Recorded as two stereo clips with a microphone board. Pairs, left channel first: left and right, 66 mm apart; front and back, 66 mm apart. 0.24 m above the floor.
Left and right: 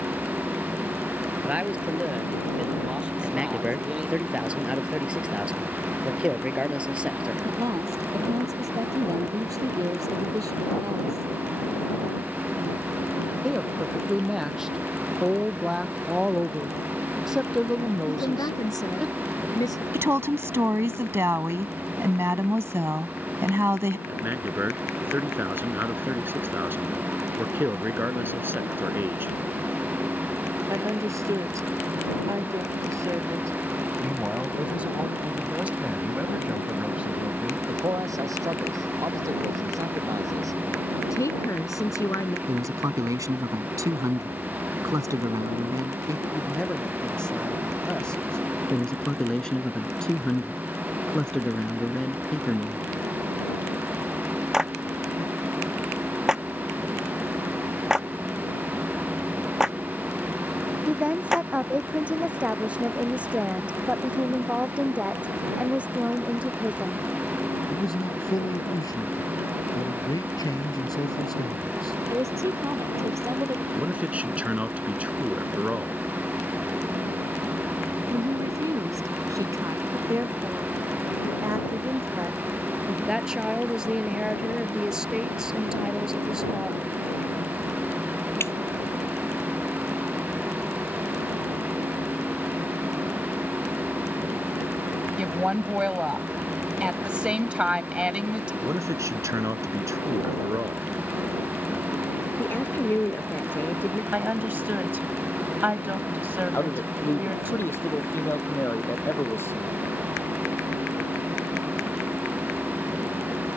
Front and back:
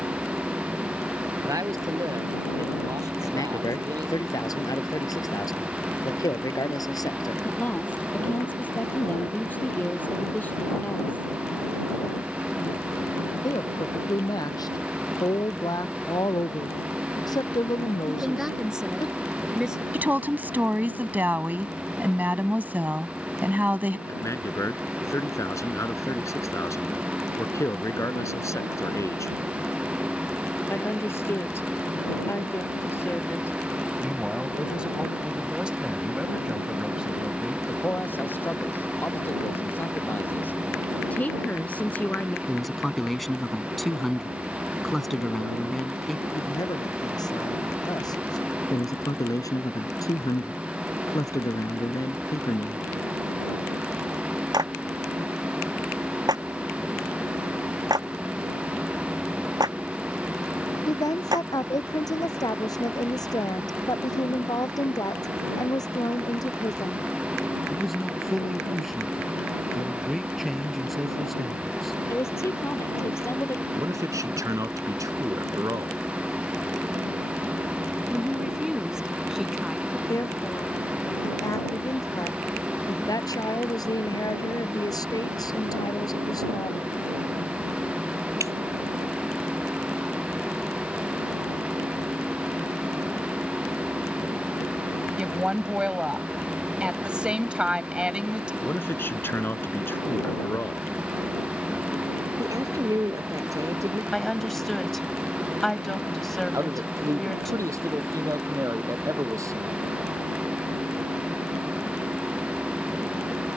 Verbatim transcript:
If I was to live in Washington, Magdeburg, thirty thousand out of thirty-six thousand were killed regardless of sector. At last, the parents expecting them reached the ears of the Bishop of Paris. They are perfectly matched, full black all over, except their little noses. He came back and said, Miss... He told him stories of Dowie and Mademoiselle and how they... At Magdeburg, thirty thousand out of thirty-six thousand were killed regardless of sex or age. I understood. I jumped the servant. Meanwhile, it was apparently the best man who ever jumped the ropes in rugby. The chorus has struggles, obstacles, and sacrifices. Take her, since you are... There was a population of about two hundred, clustered around a red cape. We've never been assigned us. There was a population of about two hundred, clustered around a red paper mill. He then set up a printing establishment in the Strand, but became involved in debt and was thrown into prison. He was not fully appreciated. Had a great change in social standards. It was too common to have stumbled at... What if it should turn out to be true after all? When he refused, she tried. Therefore, he acted in threat. That child is the inheritor of the estates and titles of his father. Give one boil up, at the same time adding the... T what if it should turn out to be true after all? The afternoon of that day did not... I understood. I don't deserve Out it. Out of it flew the prettiest little female canary that ever was seen.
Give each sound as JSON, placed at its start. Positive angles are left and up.
{"t": 1.4, "sound": "a man speaking", "azimuth_deg": -155}
{"t": 3.2, "sound": "a man speaking", "azimuth_deg": -15}
{"t": 7.4, "sound": "a woman speaking", "azimuth_deg": -65}
{"t": 13.4, "sound": "a woman speaking", "azimuth_deg": -10}
{"t": 18.1, "sound": "a woman speaking", "azimuth_deg": 100}
{"t": 19.9, "sound": "a woman speaking", "azimuth_deg": -125}
{"t": 24.1, "sound": "a man speaking", "azimuth_deg": -35}
{"t": 30.7, "sound": "a woman speaking", "azimuth_deg": -50}
{"t": 34.0, "sound": "a man speaking", "azimuth_deg": -125}
{"t": 37.7, "sound": "a man speaking", "azimuth_deg": -60}
{"t": 41.1, "sound": "a woman speaking", "azimuth_deg": 65}
{"t": 42.5, "sound": "a man speaking", "azimuth_deg": -90}
{"t": 46.3, "sound": "a man speaking", "azimuth_deg": 15}
{"t": 48.7, "sound": "a man speaking", "azimuth_deg": 15}
{"t": 54.5, "sound": "a clap", "azimuth_deg": -170}
{"t": 60.9, "sound": "a woman speaking", "azimuth_deg": -20}
{"t": 67.7, "sound": "a man speaking", "azimuth_deg": 95}
{"t": 72.1, "sound": "a woman speaking", "azimuth_deg": -45}
{"t": 73.7, "sound": "a man speaking", "azimuth_deg": -155}
{"t": 78.1, "sound": "a woman speaking", "azimuth_deg": -100}
{"t": 80.1, "sound": "a woman speaking", "azimuth_deg": -35}
{"t": 83.0, "sound": "a woman speaking", "azimuth_deg": -10}
{"t": 88.4, "sound": "dripping", "azimuth_deg": 140}
{"t": 95.2, "sound": "a woman speaking", "azimuth_deg": -135}
{"t": 98.6, "sound": "a man speaking", "azimuth_deg": -55}
{"t": 102.4, "sound": "a woman speaking", "azimuth_deg": 150}
{"t": 104.1, "sound": "a woman speaking", "azimuth_deg": -80}
{"t": 106.5, "sound": "a man speaking", "azimuth_deg": 145}